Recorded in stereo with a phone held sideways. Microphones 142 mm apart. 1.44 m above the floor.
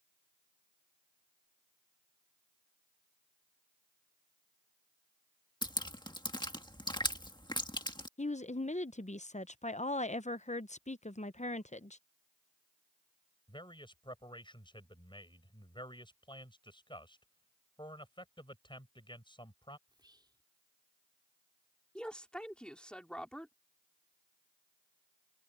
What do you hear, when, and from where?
5.6 s dripping: 30° left (ahead or behind)
8.2 s a woman speaking: 55° left (ahead or behind)
13.5 s a man speaking: 35° left (ahead or behind)
19.9 s whispering: 30° right (ahead or behind)
21.9 s a woman speaking: 5° left (ahead or behind)